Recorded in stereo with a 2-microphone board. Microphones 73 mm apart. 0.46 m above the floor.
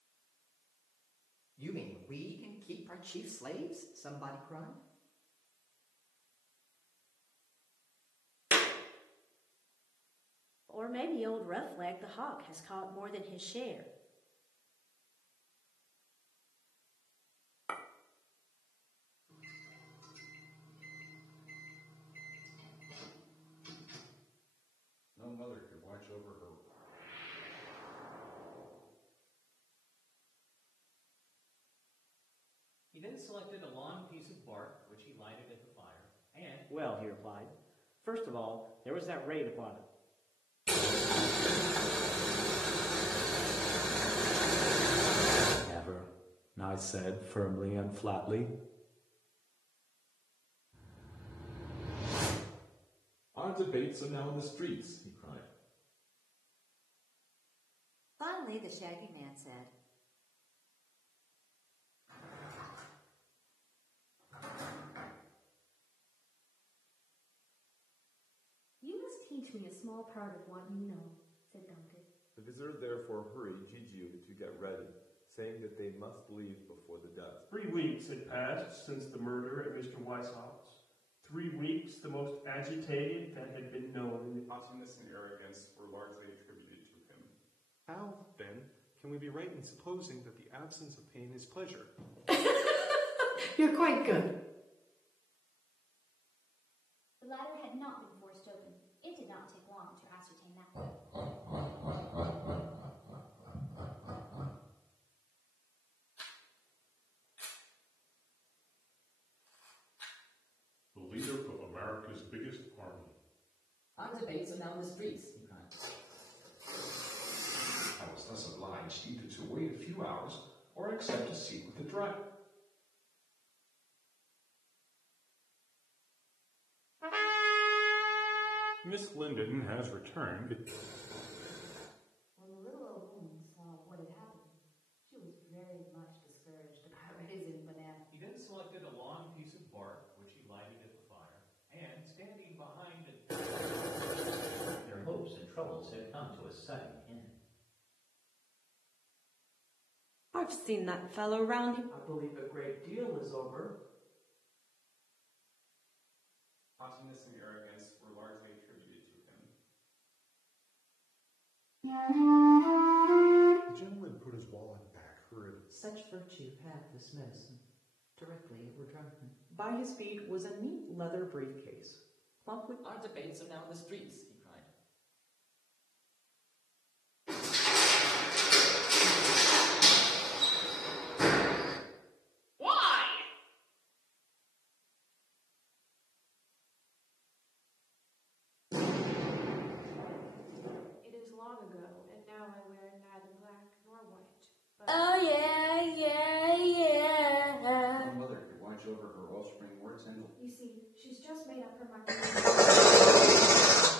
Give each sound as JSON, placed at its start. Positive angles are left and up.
{"t": 1.6, "sound": "a man speaking", "side_deg": 40, "distance_m": 3.0}
{"t": 8.5, "sound": "a clap", "side_deg": -25, "distance_m": 1.6}
{"t": 10.7, "sound": "a woman speaking", "side_deg": -10, "distance_m": 0.9}
{"t": 17.7, "sound": "a clink", "side_deg": 15, "distance_m": 0.7}
{"t": 19.3, "sound": "a microwave", "side_deg": -25, "distance_m": 1.8}
{"t": 25.2, "sound": "a man speaking", "side_deg": 45, "distance_m": 3.0}
{"t": 26.6, "sound": "a whoosh", "side_deg": -65, "distance_m": 3.0}
{"t": 32.9, "sound": "a man speaking", "side_deg": 35, "distance_m": 3.0}
{"t": 36.7, "sound": "a man speaking", "side_deg": -10, "distance_m": 0.8}
{"t": 40.7, "sound": "boiling", "side_deg": 10, "distance_m": 1.7}
{"t": 45.6, "sound": "a man speaking", "side_deg": 10, "distance_m": 0.7}
{"t": 50.7, "sound": "a whoosh", "side_deg": -25, "distance_m": 4.0}
{"t": 53.4, "sound": "a man speaking", "side_deg": 40, "distance_m": 1.1}
{"t": 58.2, "sound": "a woman speaking", "side_deg": -40, "distance_m": 0.9}
{"t": 62.1, "sound": "a drawer", "side_deg": -60, "distance_m": 3.5}
{"t": 68.8, "sound": "a woman speaking", "side_deg": 35, "distance_m": 2.0}
{"t": 72.4, "sound": "a man speaking", "side_deg": 40, "distance_m": 1.0}
{"t": 77.5, "sound": "a man speaking", "side_deg": 60, "distance_m": 3.0}
{"t": 84.5, "sound": "a man speaking", "side_deg": -45, "distance_m": 2.5}
{"t": 87.9, "sound": "a man speaking", "side_deg": -20, "distance_m": 0.9}
{"t": 92.0, "sound": "a giggle", "side_deg": -5, "distance_m": 1.3}
{"t": 97.2, "sound": "a woman speaking", "side_deg": 75, "distance_m": 2.5}
{"t": 100.8, "sound": "laughter", "side_deg": -75, "distance_m": 4.0}
{"t": 106.2, "sound": "a camera shutter", "side_deg": 20, "distance_m": 3.0}
{"t": 111.0, "sound": "a man speaking", "side_deg": 5, "distance_m": 3.0}
{"t": 114.0, "sound": "a man speaking", "side_deg": 50, "distance_m": 3.5}
{"t": 115.7, "sound": "tearing paper", "side_deg": -55, "distance_m": 4.5}
{"t": 118.0, "sound": "a man speaking", "side_deg": -20, "distance_m": 4.0}
{"t": 121.1, "sound": "a snare drum", "side_deg": -15, "distance_m": 1.4}
{"t": 127.0, "sound": "a trumpet", "side_deg": -30, "distance_m": 1.1}
{"t": 128.8, "sound": "a man speaking", "side_deg": -30, "distance_m": 0.9}
{"t": 130.7, "sound": "boiling", "side_deg": -45, "distance_m": 2.0}
{"t": 132.4, "sound": "a woman speaking", "side_deg": 25, "distance_m": 3.0}
{"t": 138.1, "sound": "a man speaking", "side_deg": -40, "distance_m": 4.0}
{"t": 143.3, "sound": "boiling", "side_deg": 60, "distance_m": 1.5}
{"t": 144.9, "sound": "a man speaking", "side_deg": 15, "distance_m": 3.0}
{"t": 150.3, "sound": "a woman speaking", "side_deg": -15, "distance_m": 0.7}
{"t": 151.9, "sound": "a woman speaking", "side_deg": 0, "distance_m": 3.5}
{"t": 156.8, "sound": "a man speaking", "side_deg": -70, "distance_m": 3.5}
{"t": 161.8, "sound": "a flute", "side_deg": -65, "distance_m": 1.0}
{"t": 163.7, "sound": "a man speaking", "side_deg": 50, "distance_m": 1.2}
{"t": 165.7, "sound": "a woman speaking", "side_deg": -40, "distance_m": 1.2}
{"t": 169.5, "sound": "a woman speaking", "side_deg": -35, "distance_m": 1.3}
{"t": 172.8, "sound": "a man speaking", "side_deg": -5, "distance_m": 2.0}
{"t": 177.3, "sound": "crushing", "side_deg": 5, "distance_m": 1.5}
{"t": 182.6, "sound": "a shout", "side_deg": -10, "distance_m": 2.0}
{"t": 188.7, "sound": "an explosion", "side_deg": -70, "distance_m": 1.7}
{"t": 191.0, "sound": "a woman speaking", "side_deg": 5, "distance_m": 1.9}
{"t": 194.9, "sound": "singing", "side_deg": 75, "distance_m": 0.5}
{"t": 198.0, "sound": "a man speaking", "side_deg": -70, "distance_m": 3.5}
{"t": 200.4, "sound": "a woman speaking", "side_deg": -25, "distance_m": 3.5}
{"t": 202.1, "sound": "a drill", "side_deg": 35, "distance_m": 1.0}